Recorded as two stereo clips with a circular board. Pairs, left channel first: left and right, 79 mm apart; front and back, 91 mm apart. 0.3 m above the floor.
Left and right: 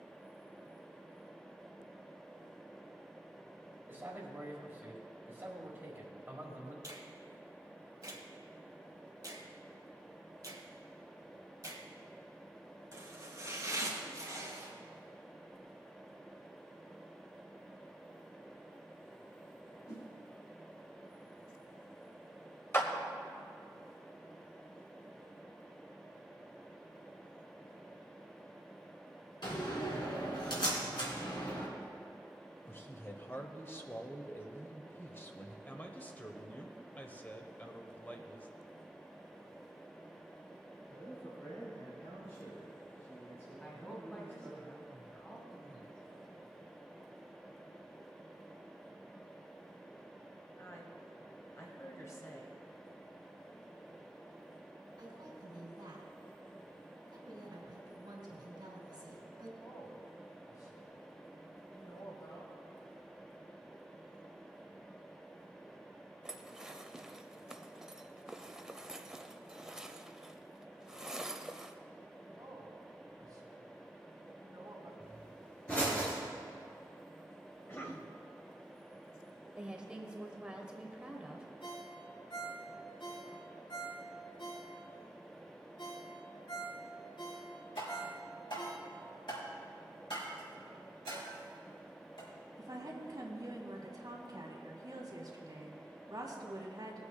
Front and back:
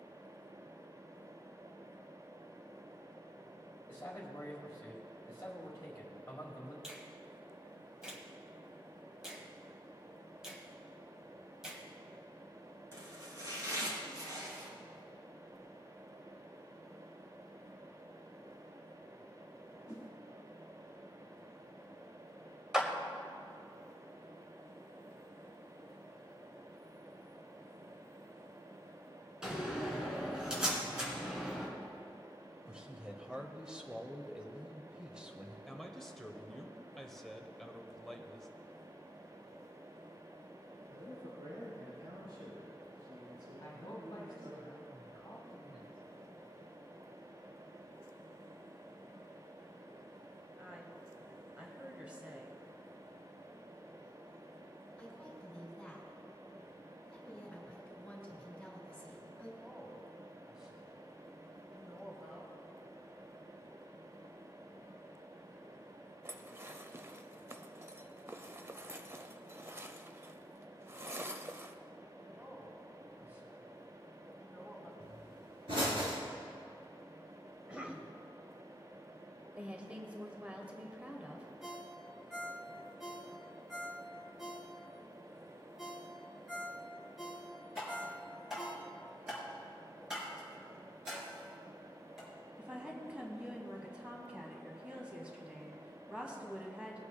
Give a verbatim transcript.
The savage warriors pursued, and several were taken, among them the hardly swallowed a little piece when... Am I disturbing you? I said, out of politeness. I don't like to talk to him. I, I heard her say. I quite believe that. Every little bit wanted in delicacy, but oh, you know about. They had things worthwhile to be proud of. If I hadn't come mewing like a tomcat at your heels yesterday, Rasta would have had to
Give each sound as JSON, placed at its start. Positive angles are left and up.
{"t": 3.9, "sound": "a man speaking", "azimuth_deg": -50, "distance_m": 1.6}
{"t": 6.8, "sound": "a finger snap", "azimuth_deg": -100, "distance_m": 1.9}
{"t": 12.9, "sound": "chopping", "azimuth_deg": -135, "distance_m": 3.0}
{"t": 19.9, "sound": "a whoosh", "azimuth_deg": 60, "distance_m": 3.5}
{"t": 22.7, "sound": "a clap", "azimuth_deg": 105, "distance_m": 1.3}
{"t": 29.4, "sound": "a door slam", "azimuth_deg": 100, "distance_m": 3.0}
{"t": 32.7, "sound": "a man speaking", "azimuth_deg": 110, "distance_m": 1.0}
{"t": 35.7, "sound": "a man speaking", "azimuth_deg": 80, "distance_m": 0.9}
{"t": 40.9, "sound": "a man speaking", "azimuth_deg": 150, "distance_m": 4.5}
{"t": 43.6, "sound": "a man speaking", "azimuth_deg": 15, "distance_m": 1.8}
{"t": 50.6, "sound": "a woman speaking", "azimuth_deg": 110, "distance_m": 1.5}
{"t": 55.0, "sound": "a woman speaking", "azimuth_deg": -85, "distance_m": 3.0}
{"t": 59.6, "sound": "a man speaking", "azimuth_deg": 100, "distance_m": 1.8}
{"t": 66.2, "sound": "dishes clattering", "azimuth_deg": -165, "distance_m": 0.6}
{"t": 72.4, "sound": "a man speaking", "azimuth_deg": -110, "distance_m": 3.0}
{"t": 75.0, "sound": "a pop", "azimuth_deg": 160, "distance_m": 4.5}
{"t": 77.7, "sound": "a cough", "azimuth_deg": 115, "distance_m": 1.6}
{"t": 79.6, "sound": "a woman speaking", "azimuth_deg": -140, "distance_m": 1.1}
{"t": 81.6, "sound": "a ringtone", "azimuth_deg": 90, "distance_m": 2.0}
{"t": 87.8, "sound": "tapping", "azimuth_deg": 95, "distance_m": 5.0}
{"t": 92.6, "sound": "a woman speaking", "azimuth_deg": -105, "distance_m": 2.0}